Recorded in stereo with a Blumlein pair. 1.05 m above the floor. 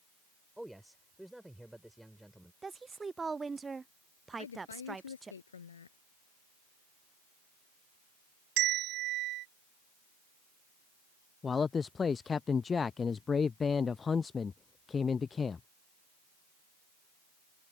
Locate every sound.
0.6 s a man speaking: straight ahead
2.6 s a woman speaking: 10° right
4.4 s a woman speaking: 70° left
8.6 s a bell: 40° right
11.4 s a man speaking: 15° left